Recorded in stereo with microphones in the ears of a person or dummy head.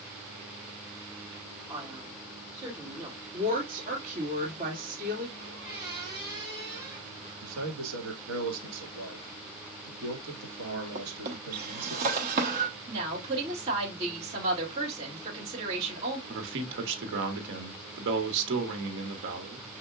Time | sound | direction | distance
1.7 | a man speaking | 20° right (ahead or behind) | 2.5 m
3.3 | a woman speaking | 35° right (ahead or behind) | 1.9 m
5.4 | a squeak | 10° right (ahead or behind) | 3.5 m
7.4 | a man speaking | 85° right | 1.8 m
10.9 | a drawer | 45° right (ahead or behind) | 0.9 m
12.9 | a woman speaking | 25° right (ahead or behind) | 2 m
16.3 | a man speaking | 70° right (ahead or behind) | 1.4 m